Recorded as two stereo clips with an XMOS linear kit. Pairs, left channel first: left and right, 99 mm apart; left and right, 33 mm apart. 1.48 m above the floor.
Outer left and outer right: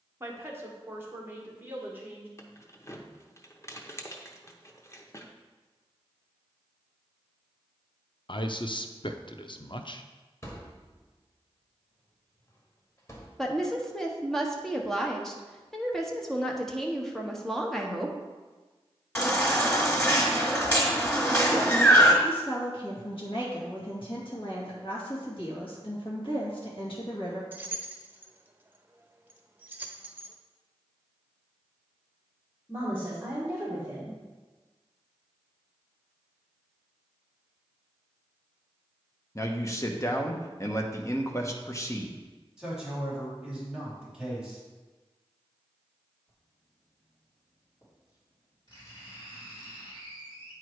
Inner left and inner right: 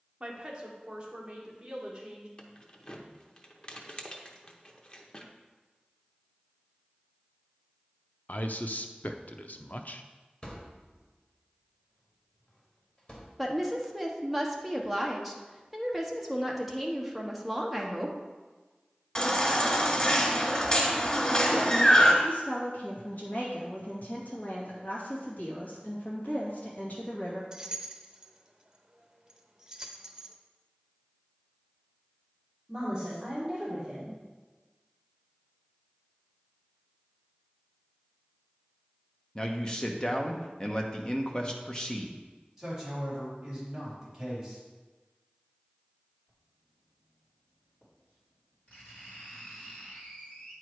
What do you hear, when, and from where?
0.2 s a woman speaking: 25° right (ahead or behind), 1.3 m; by 2.3 s 20° right (ahead or behind), 2.5 m
2.4 s keys jangling: 30° left (ahead or behind), 0.8 m
8.3 s a man speaking: 50° left (ahead or behind), 0.6 m
10.4 s a thud: 30° left (ahead or behind), 1.7 m
13.4 s a woman speaking: 5° left (ahead or behind), 1.1 m
19.1 s a baby crying: 25° left (ahead or behind), 1.7 m
22.2 s a woman speaking: 55° left (ahead or behind), 2.5 m
27.5 s keys jangling: 20° right (ahead or behind), 0.7 m
32.7 s a woman speaking: 20° right (ahead or behind), 2 m
39.4 s a man speaking: 30° left (ahead or behind), 1.0 m
42.6 s a man speaking: 10° right (ahead or behind), 3 m
46.3 s writing: 45° left (ahead or behind), 3.5 m